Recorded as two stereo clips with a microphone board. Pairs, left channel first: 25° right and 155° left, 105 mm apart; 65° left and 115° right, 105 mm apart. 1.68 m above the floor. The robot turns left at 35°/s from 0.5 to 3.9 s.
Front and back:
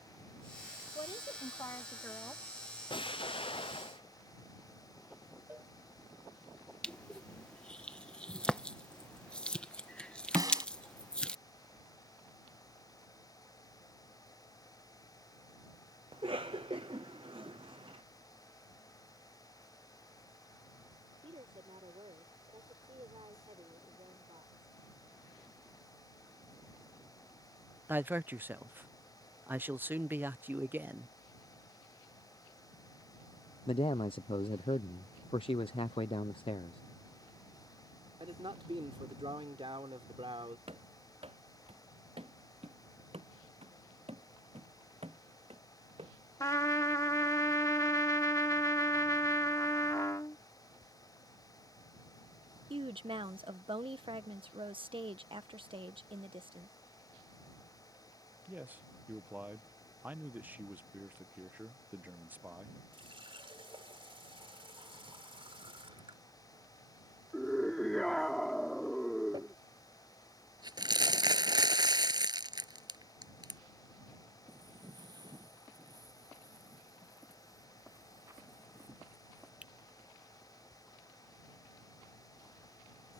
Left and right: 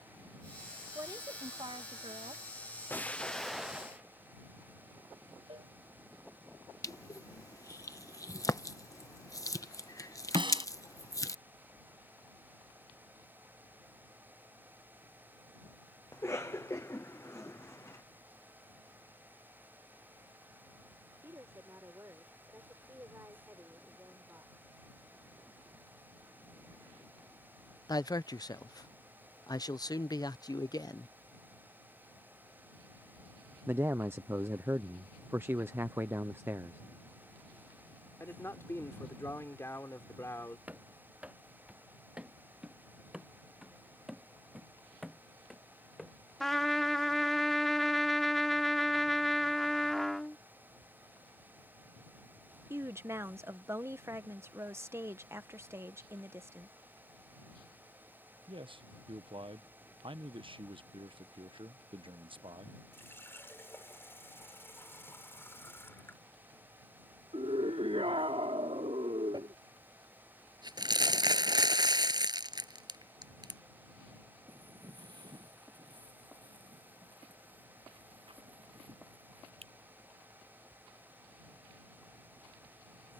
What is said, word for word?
What is it? Inquired the girl. Peter said not a word, but I could see his eyes heavy with his own thoughts. Divert yourself. I shall soon be at you again. Madame, I suppose, had heard me, for she was halfway down the stairs. Had it not been for the drawing down of the brows, huge mounds of bony fragments rose stage after stage in the distance. Yes, he replied. I knew that she was Beerta Kircher, the German spy.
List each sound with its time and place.
0.9 s a woman speaking: 55° right; by 2.4 s 105° right
2.9 s an explosion: straight ahead; by 4.0 s 35° right
5.5 s a cowbell: 135° right
6.8 s crushing: 50° left
10.3 s a snare drum: 150° right
16.1 s a cough: 130° left
21.2 s a woman speaking: straight behind
27.9 s a man speaking: 95° left
33.7 s a man speaking: 45° right
38.2 s a man speaking: 130° left
40.7 s running footsteps: 170° left; by 46.1 s 155° left
46.4 s a trumpet: 20° right
52.7 s a woman speaking: 175° right
58.5 s a man speaking: 130° right
62.9 s a running tap: 135° left
67.3 s a scream: 110° right
69.3 s crumpling: 160° right
74.5 s footsteps: 160° right; by 79.5 s 135° right
79.6 s a finger snap: 125° right